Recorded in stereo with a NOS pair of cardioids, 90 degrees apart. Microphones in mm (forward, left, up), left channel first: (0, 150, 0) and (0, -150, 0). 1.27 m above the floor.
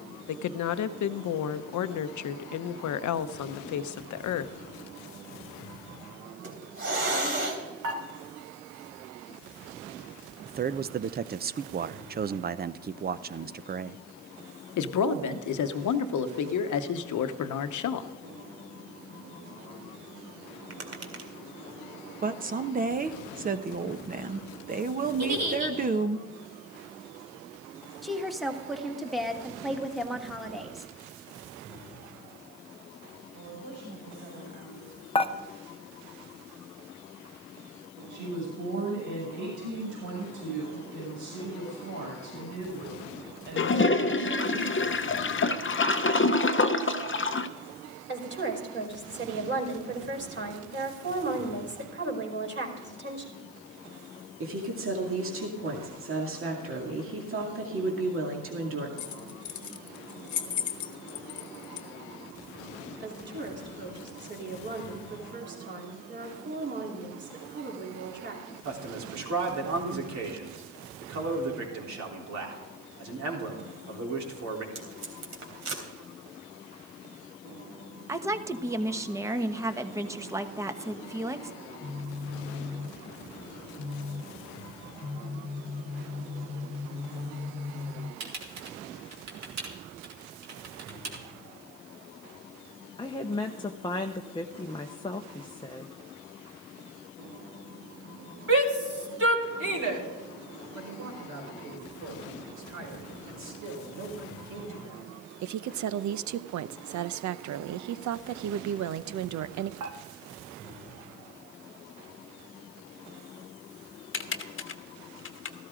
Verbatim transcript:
They could not have been born or nurtured anywhere else on the face of the earth. The third was the detective Sweetwater, chosen by them to keep watch on Mister Gray. His Broadbent is as wonderful a figure as his George Bernard Shaw. But someday, said the old man, they will meet their doom. She herself put him to bed and played with him on holidays. She was born in eighteen twenty-two in the city of Florence in Italy. As the tourist approaches the city of London for the first time, there are four monuments that probably will attract his attention. If he could settle these two points satisfactorily, he thought that he would be willing to endure them. As the tourist approaches the city of London for the first time, there are four monuments that probably will attract. Custom has prescribed that on these occasions, the color of the victim shall be black, as an emblem of the wished-for race. I'd like to be a missionary and have adventures like that, said Felix. I had meant to find the fifty myself, he said. Mister Peanut! But he walked about the day before when he was tired, and still no one came to him. If he could settle these two points satisfactorily, he thought that he would be willing to endure any...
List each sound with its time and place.
0.3 s a woman speaking: 65° left, 0.8 m
6.4 s a hiss: 40° right, 4 m
7.8 s dishes clattering: 70° right, 3 m
10.4 s a man speaking: 30° right, 0.6 m
14.8 s a man speaking: 70° left, 1.0 m
20.7 s tapping: 50° right, 2 m
22.2 s a woman speaking: 25° right, 1.0 m
25.2 s a giggle: 60° right, 4 m
28.0 s a woman speaking: straight ahead, 1.8 m
33.4 s a woman speaking: 60° right, 6 m
35.1 s dishes clattering: 20° left, 0.7 m
38.1 s a woman speaking: 70° right, 6.5 m
43.6 s a toilet flushing: 40° left, 0.7 m
48.1 s a woman speaking: 35° right, 5 m
54.4 s a woman speaking: 40° right, 2.5 m
59.0 s keys jangling: 65° left, 1.2 m
63.0 s a woman speaking: 35° right, 3.5 m
68.7 s a man speaking: 60° right, 4 m
74.8 s tape being pulled: 55° right, 3.5 m
78.1 s a woman speaking: 10° right, 1.2 m
81.6 s a phone buzzing: 45° left, 1.0 m
88.2 s typing on a keyboard: 55° right, 2.5 m
93.0 s a woman speaking: 15° left, 0.8 m
98.5 s a shout: 45° right, 4.5 m
100.7 s a man speaking: 70° right, 6 m
105.4 s a woman speaking: 65° right, 0.7 m
109.8 s dishes clattering: 65° right, 1.7 m
114.1 s typing on a keyboard: 40° left, 1.2 m